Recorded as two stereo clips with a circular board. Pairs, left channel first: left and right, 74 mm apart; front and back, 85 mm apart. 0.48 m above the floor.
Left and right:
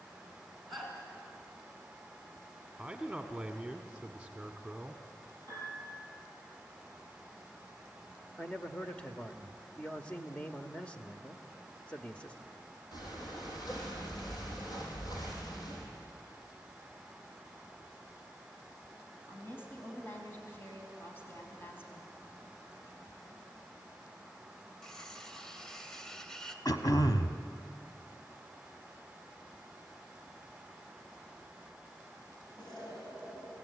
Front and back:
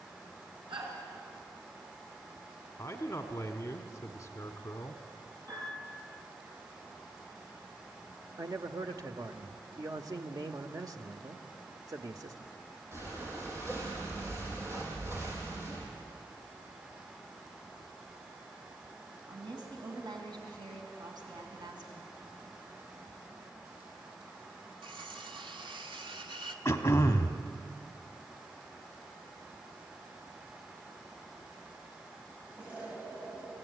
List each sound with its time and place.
0.7 s a shout: straight behind, 5 m
2.8 s a man speaking: 5° right, 1.3 m
5.5 s a piano: 140° left, 9 m
8.4 s a man speaking: 160° left, 1.2 m
12.9 s breathing: 120° left, 5.5 m
19.3 s a woman speaking: 150° left, 3.5 m
24.8 s cutlery clinking: 170° left, 1.2 m
26.6 s throat clearing: 55° left, 1.1 m
32.6 s an explosion: 110° left, 4.5 m